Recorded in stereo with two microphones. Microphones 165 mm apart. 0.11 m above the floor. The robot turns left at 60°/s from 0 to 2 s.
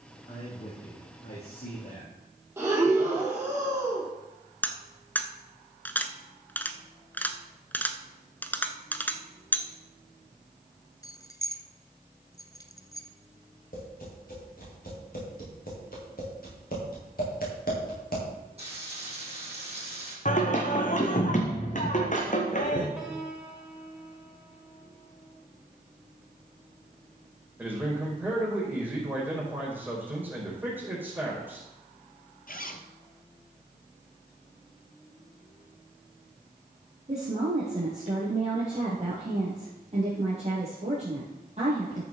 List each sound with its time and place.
0.3 s a man speaking: 150° left, 4.5 m; by 2.1 s 45° left, 4.5 m
2.6 s breathing: 15° right (ahead or behind), 3 m
4.6 s cutlery clinking: 10° left (ahead or behind), 0.8 m
11.0 s keys jangling: 25° left (ahead or behind), 0.8 m
13.7 s tapping: 60° left (ahead or behind), 5.5 m
18.6 s frying: 40° right (ahead or behind), 4 m
20.2 s singing: 50° left (ahead or behind), 2.0 m
23.0 s a piano: 5° right (ahead or behind), 5.5 m
27.6 s a man speaking: 10° right (ahead or behind), 5 m
32.5 s a zipper: 65° left (ahead or behind), 0.9 m
37.1 s a woman speaking: 40° right (ahead or behind), 3 m